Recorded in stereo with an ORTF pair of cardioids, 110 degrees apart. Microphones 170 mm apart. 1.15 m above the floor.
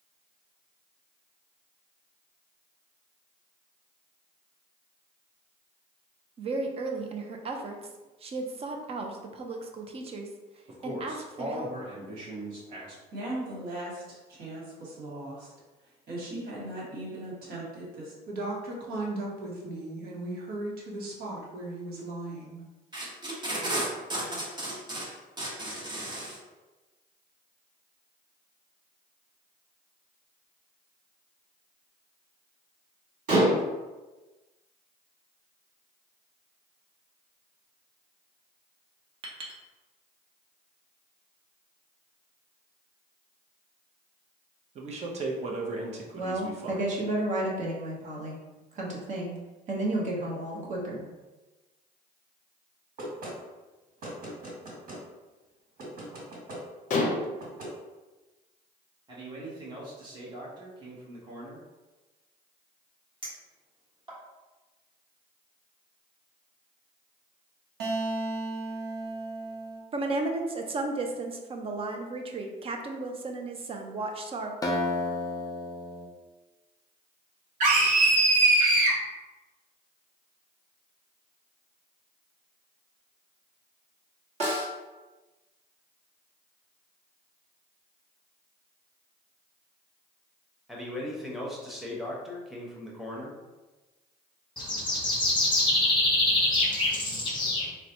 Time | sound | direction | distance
6.4 | a woman speaking | 35° right | 0.6 m
10.7 | a man speaking | 60° right | 1.0 m
13.1 | a woman speaking | 65° right | 1.5 m
18.3 | a woman speaking | 65° right | 1.1 m
22.9 | tape being pulled | 25° right | 1.2 m
33.3 | dishes clattering | 55° right | 1.9 m
39.2 | a clink | 35° right | 0.7 m
44.8 | a man speaking | 40° right | 0.8 m
46.2 | a woman speaking | 45° right | 1.0 m
53.0 | knocking | 55° right | 1.8 m
56.9 | dishes clattering | 50° left | 0.5 m
59.1 | a man speaking | 30° right | 1.1 m
63.2 | a clink | 30° right | 1.3 m
67.8 | a guitar | 70° right | 0.8 m
69.9 | a woman speaking | 35° right | 0.5 m
74.6 | a guitar | 20° left | 0.5 m
77.6 | a scream | 50° right | 1.5 m
84.4 | a snare drum | 40° right | 1.2 m
90.7 | a man speaking | straight ahead | 1.0 m
94.6 | a bird | 30° left | 0.8 m